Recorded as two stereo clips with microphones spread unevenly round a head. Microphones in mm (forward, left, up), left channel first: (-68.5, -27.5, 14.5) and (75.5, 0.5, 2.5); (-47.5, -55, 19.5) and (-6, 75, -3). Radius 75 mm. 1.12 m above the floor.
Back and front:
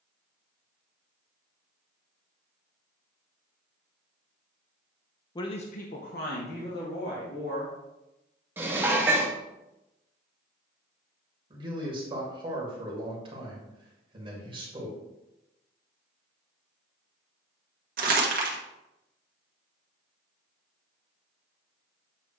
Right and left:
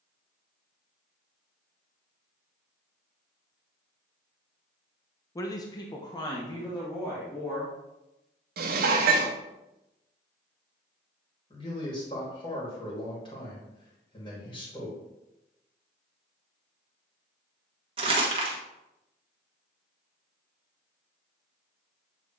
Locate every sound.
5.3 s a woman speaking: 160° right, 0.5 m; by 7.7 s 170° right, 2 m
8.6 s dishes clattering: 90° left, 0.8 m
11.5 s a man speaking: 45° right, 2 m
18.0 s crumpling: 25° left, 1.3 m